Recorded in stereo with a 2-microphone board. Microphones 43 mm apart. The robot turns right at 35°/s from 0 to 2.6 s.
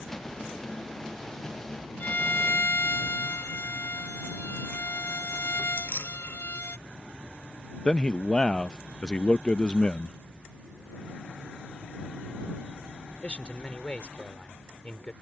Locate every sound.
2.0 s a violin: 45° left (ahead or behind); by 6.8 s 65° left (ahead or behind)
5.8 s keys jangling: 55° left (ahead or behind)
7.8 s a man speaking: 20° left (ahead or behind)
13.2 s a man speaking: 30° left (ahead or behind)